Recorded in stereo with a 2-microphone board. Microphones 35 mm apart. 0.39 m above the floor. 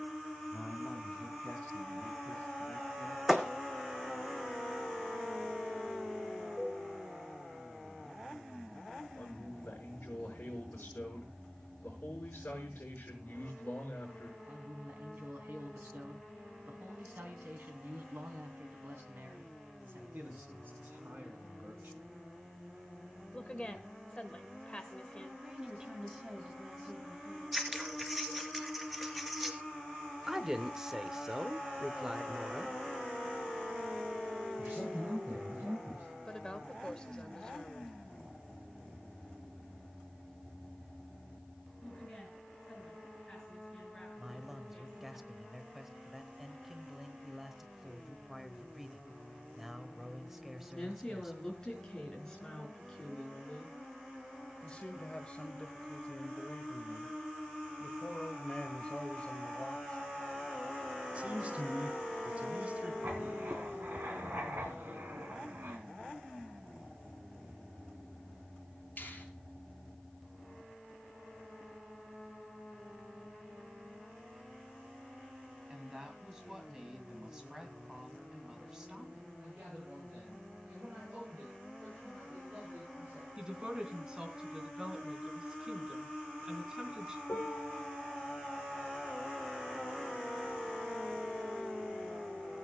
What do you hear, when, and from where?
0.5 s a man speaking: 25° left (ahead or behind), 3 m; by 3.2 s 50° left (ahead or behind), 4 m
3.3 s a thud: 10° right (ahead or behind), 1.2 m
6.6 s a cowbell: 30° right (ahead or behind), 4.5 m
9.2 s a man speaking: 55° left (ahead or behind), 5.5 m
14.5 s a man speaking: 70° right (ahead or behind), 3 m
20.1 s a man speaking: 65° right (ahead or behind), 4.5 m
23.3 s a woman speaking: 25° left (ahead or behind), 1.6 m
25.4 s a woman speaking: 20° right (ahead or behind), 2.5 m
27.5 s scissors: 5° right (ahead or behind), 2 m
30.3 s a woman speaking: 15° right (ahead or behind), 0.8 m
34.6 s a man speaking: 40° right (ahead or behind), 9.5 m
36.3 s a woman speaking: 20° left (ahead or behind), 1.3 m
41.8 s a woman speaking: 15° left (ahead or behind), 6.5 m
44.2 s a man speaking: 10° right (ahead or behind), 1.4 m
50.8 s a woman speaking: 20° left (ahead or behind), 5 m
54.6 s a man speaking: 30° left (ahead or behind), 1.5 m
61.1 s a man speaking: 40° right (ahead or behind), 1.7 m
63.0 s writing: 80° right, 2.5 m
69.0 s a finger snap: 45° left (ahead or behind), 5.5 m
75.7 s a woman speaking: 15° right (ahead or behind), 3 m
79.4 s a man speaking: 55° right (ahead or behind), 10 m
83.4 s a woman speaking: 20° right (ahead or behind), 3 m
87.3 s a piano: 65° left (ahead or behind), 4 m